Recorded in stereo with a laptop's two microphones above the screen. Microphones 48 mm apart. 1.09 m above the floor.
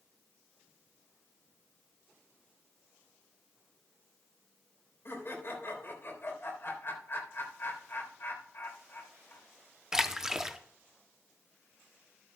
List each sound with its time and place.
5.0 s laughter: 55° left (ahead or behind), 3.5 m
9.9 s a splash: 10° right (ahead or behind), 0.6 m